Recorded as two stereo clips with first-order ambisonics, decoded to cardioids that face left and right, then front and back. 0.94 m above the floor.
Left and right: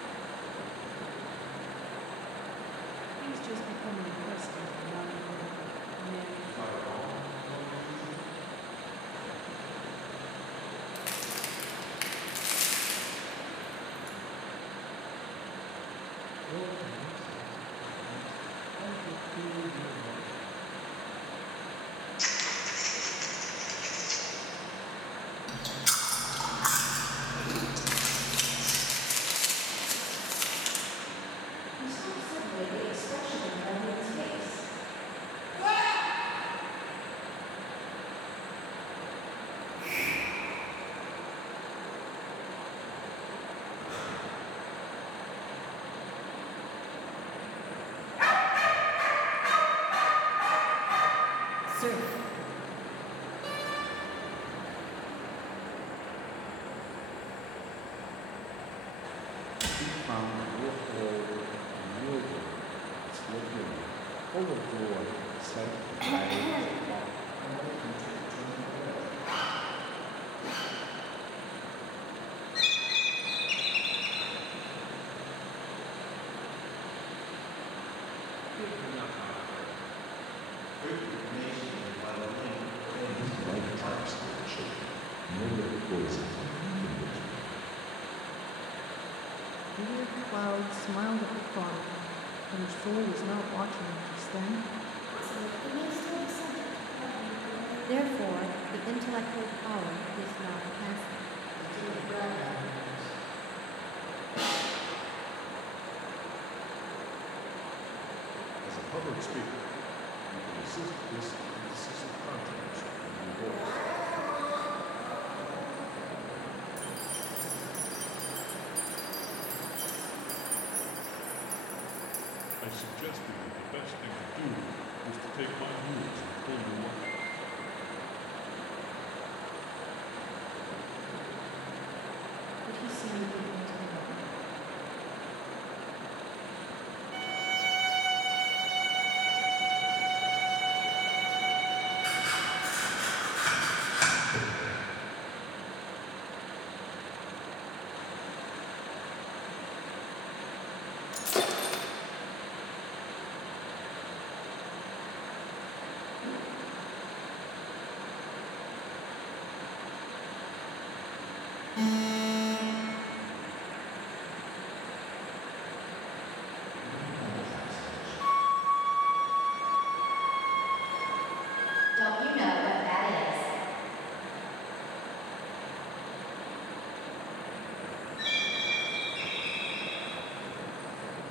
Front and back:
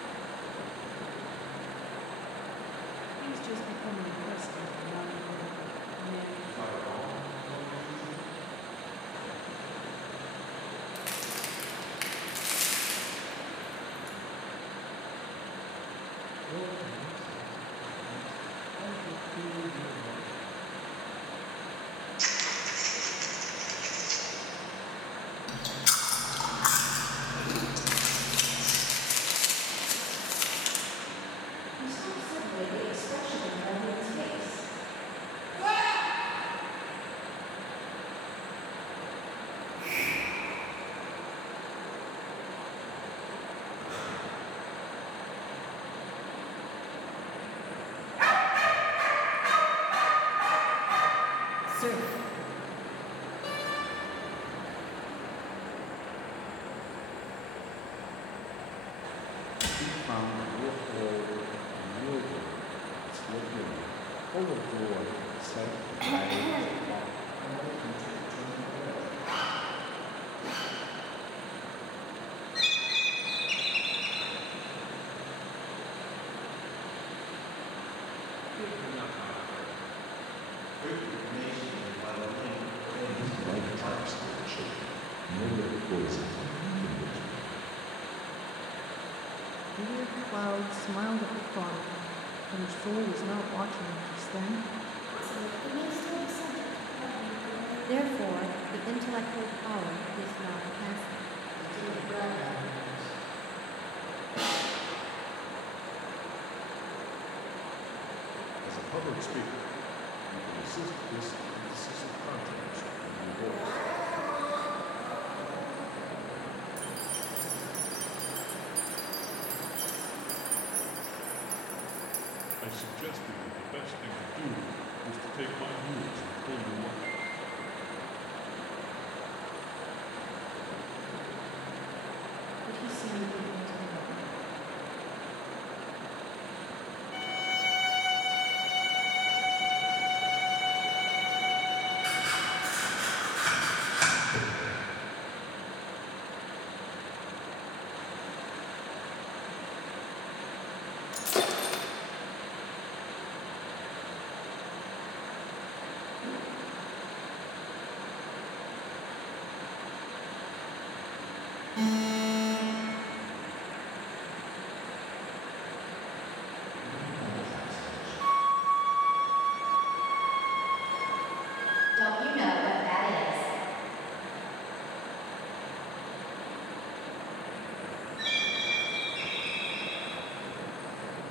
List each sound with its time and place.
3.2 s a woman speaking: 30° right, 0.7 m
6.4 s a man speaking: 175° left, 2.5 m
10.9 s a crack: 80° left, 0.9 m
16.5 s a man speaking: 120° right, 0.6 m
22.2 s scissors: 155° left, 0.8 m
25.5 s chewing: 10° left, 0.8 m
27.9 s crumpling: 25° left, 0.8 m
31.8 s a woman speaking: 165° left, 1.6 m
35.5 s a scream: 115° left, 2.5 m
39.6 s a hiss: 170° right, 1.6 m
43.8 s breathing: 125° left, 3 m
48.2 s a dog barking: 145° left, 2.5 m
51.7 s a woman speaking: 75° right, 0.7 m
53.4 s a door slam: 15° right, 1.7 m
59.8 s a man speaking: 40° right, 0.7 m
66.0 s throat clearing: 150° right, 0.6 m
67.4 s a man speaking: 95° left, 3.5 m
69.2 s a zipper: 95° left, 2.5 m
72.5 s a bird: 75° left, 0.5 m
78.6 s a man speaking: 125° right, 0.8 m
80.8 s a man speaking: 130° left, 3.5 m
83.0 s a man speaking: 175° right, 0.9 m
89.8 s a woman speaking: 80° left, 0.5 m
95.1 s a woman speaking: 55° left, 1.6 m
97.9 s a woman speaking: 130° right, 0.6 m
101.6 s a man speaking: 105° left, 3 m
104.4 s a snare drum: 120° left, 2.5 m
108.6 s a man speaking: 10° left, 0.7 m
113.4 s crying: 105° left, 3 m
116.8 s keys jangling: 170° right, 1.0 m
122.6 s a man speaking: 95° left, 0.6 m
127.0 s a microwave: 145° left, 0.7 m
132.7 s a woman speaking: 135° right, 1.2 m
137.1 s a violin: 60° right, 0.6 m
142.0 s scissors: 125° left, 3.5 m
144.3 s a whoosh: 20° left, 0.9 m
151.1 s breaking glass: 45° left, 0.6 m
156.2 s a whoosh: 90° left, 3.5 m
161.8 s an alarm: 125° left, 3 m
166.8 s a man speaking: 100° left, 1.7 m
168.2 s a flute: 140° left, 3 m
172.0 s a woman speaking: 115° left, 3.5 m
178.2 s a bird: 115° left, 3 m